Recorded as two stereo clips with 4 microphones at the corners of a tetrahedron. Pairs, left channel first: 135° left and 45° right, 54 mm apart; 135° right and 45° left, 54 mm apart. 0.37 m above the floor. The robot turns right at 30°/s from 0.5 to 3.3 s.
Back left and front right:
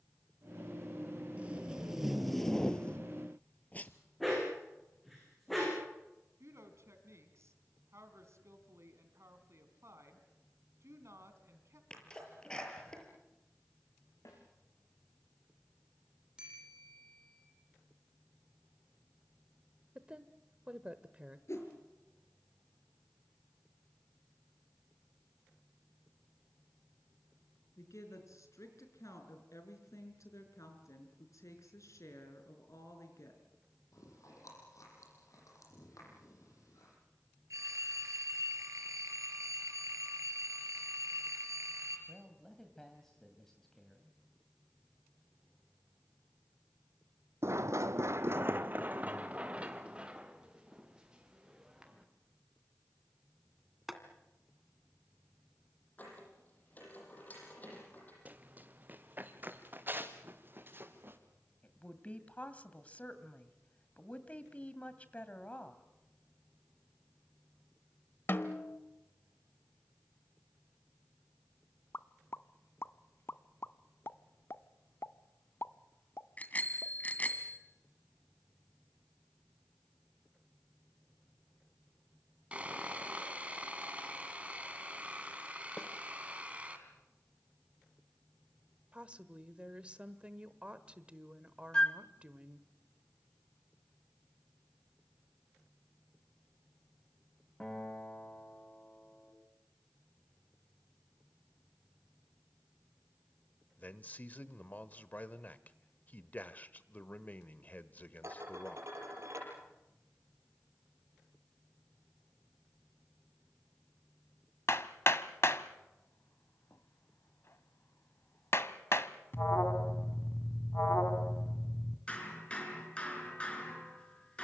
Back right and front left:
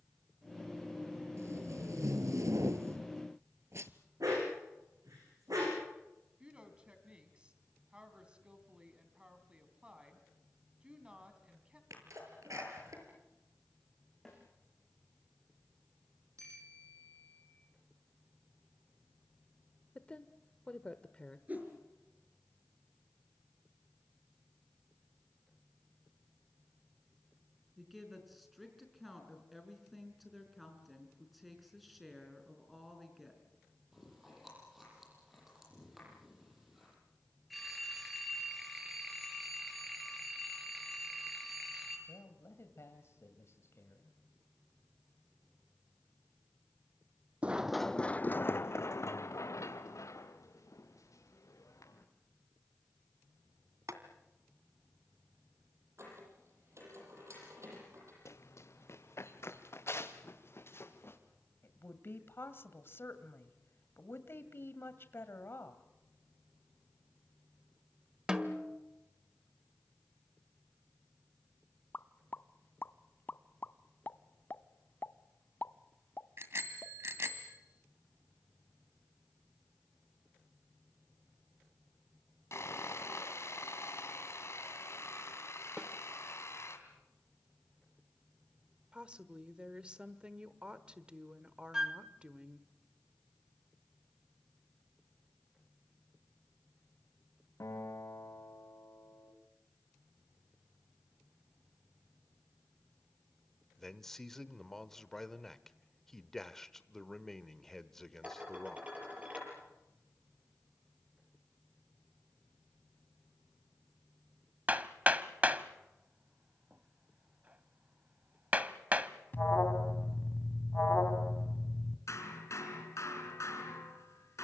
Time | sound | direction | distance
1.4 | tape being pulled | 20° left | 1.1 m
4.2 | a dog barking | 45° left | 10 m
6.4 | a woman speaking | 25° right | 4 m
11.9 | a sneeze | 60° left | 7 m
14.2 | a snare drum | 140° left | 10 m
16.4 | a bell | 25° left | 9.5 m
19.9 | a woman speaking | 90° right | 1.0 m
21.5 | a whoosh | 105° left | 5 m
27.8 | a woman speaking | 135° left | 5.5 m
33.9 | chewing | 130° left | 9 m
37.5 | a phone ringing | 45° right | 4.5 m
42.1 | a man speaking | 145° right | 2 m
47.4 | running footsteps | 15° right | 0.8 m
53.9 | boiling | 40° left | 2 m
56.0 | a squeak | 80° left | 9.5 m
58.2 | running footsteps | 105° right | 2 m
61.6 | a woman speaking | 165° right | 2 m
68.3 | a snare drum | 115° left | 1.4 m
71.9 | a pop | 170° left | 0.7 m
76.4 | a bicycle bell | 80° left | 2 m
82.5 | sawing | 110° right | 3 m
85.8 | a snare drum | 100° left | 1.4 m
88.9 | a woman speaking | 5° right | 1.3 m
91.7 | a flute | 110° left | 0.9 m
97.6 | a guitar | 150° right | 9 m
103.8 | a man speaking | 150° left | 1.1 m
108.2 | dishes clattering | 20° right | 7 m
114.7 | hammering | 105° left | 1.0 m
119.3 | an alarm | 175° left | 2 m
122.1 | hammering | 160° right | 4.5 m